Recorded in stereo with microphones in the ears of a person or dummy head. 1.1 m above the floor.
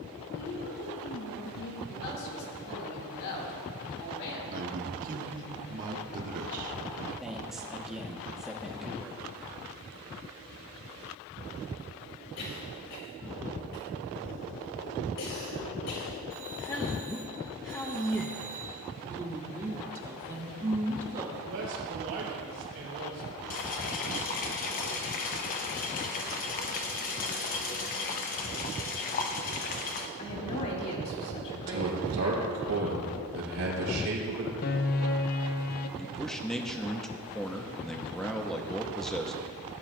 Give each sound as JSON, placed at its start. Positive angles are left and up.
{"t": 0.3, "sound": "a woman speaking", "side_deg": 65, "distance_m": 2.0}
{"t": 1.9, "sound": "a man speaking", "side_deg": 60, "distance_m": 4.5}
{"t": 4.5, "sound": "a man speaking", "side_deg": -45, "distance_m": 1.6}
{"t": 7.2, "sound": "a man speaking", "side_deg": 0, "distance_m": 1.3}
{"t": 12.4, "sound": "a cough", "side_deg": 60, "distance_m": 4.0}
{"t": 16.3, "sound": "a man speaking", "side_deg": 15, "distance_m": 0.9}
{"t": 19.0, "sound": "a woman speaking", "side_deg": -15, "distance_m": 1.9}
{"t": 21.4, "sound": "a man speaking", "side_deg": -65, "distance_m": 3.0}
{"t": 23.5, "sound": "boiling", "side_deg": 40, "distance_m": 0.9}
{"t": 30.2, "sound": "a woman speaking", "side_deg": 35, "distance_m": 2.5}
{"t": 31.6, "sound": "a man speaking", "side_deg": -80, "distance_m": 3.5}
{"t": 34.6, "sound": "a piano", "side_deg": 45, "distance_m": 0.6}
{"t": 36.0, "sound": "a man speaking", "side_deg": 5, "distance_m": 0.9}